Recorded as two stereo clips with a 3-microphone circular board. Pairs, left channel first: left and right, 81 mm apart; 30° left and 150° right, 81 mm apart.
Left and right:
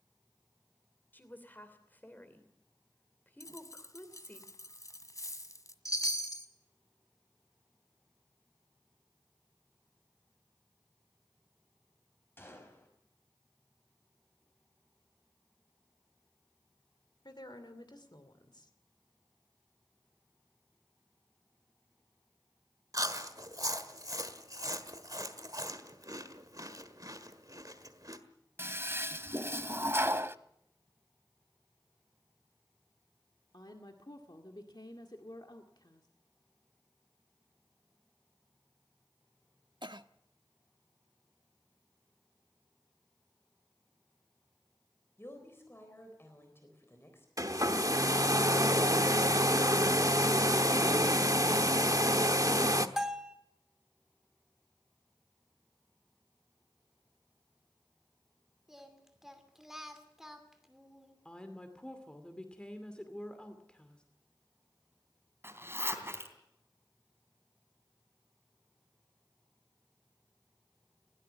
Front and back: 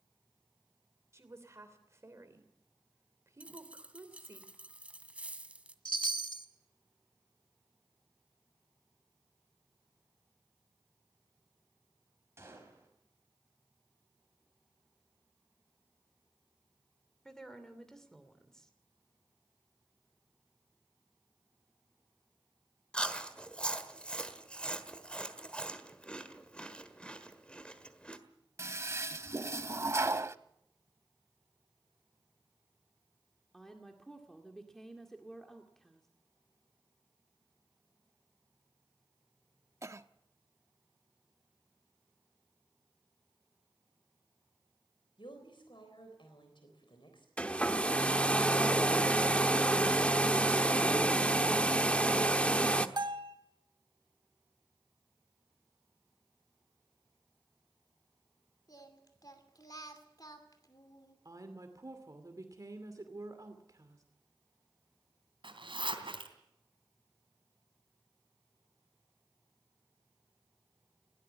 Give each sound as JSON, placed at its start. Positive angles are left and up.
{"t": 1.1, "sound": "a woman speaking", "azimuth_deg": 155, "distance_m": 3.0}
{"t": 3.4, "sound": "a dropped coin", "azimuth_deg": 135, "distance_m": 1.6}
{"t": 5.8, "sound": "a chime", "azimuth_deg": 45, "distance_m": 1.9}
{"t": 12.4, "sound": "a gunshot", "azimuth_deg": 150, "distance_m": 4.0}
{"t": 17.2, "sound": "a woman speaking", "azimuth_deg": 115, "distance_m": 2.5}
{"t": 22.9, "sound": "chewing", "azimuth_deg": -50, "distance_m": 1.7}
{"t": 28.6, "sound": "a toilet flushing", "azimuth_deg": -130, "distance_m": 0.7}
{"t": 33.5, "sound": "a woman speaking", "azimuth_deg": 115, "distance_m": 1.9}
{"t": 39.8, "sound": "a cough", "azimuth_deg": -100, "distance_m": 1.1}
{"t": 45.2, "sound": "a woman speaking", "azimuth_deg": 30, "distance_m": 4.0}
{"t": 47.4, "sound": "a hair dryer", "azimuth_deg": -45, "distance_m": 1.0}
{"t": 53.0, "sound": "a bell", "azimuth_deg": -175, "distance_m": 2.0}
{"t": 58.7, "sound": "singing", "azimuth_deg": -5, "distance_m": 2.5}
{"t": 61.2, "sound": "a woman speaking", "azimuth_deg": 165, "distance_m": 2.5}
{"t": 65.4, "sound": "a zipper", "azimuth_deg": -150, "distance_m": 3.0}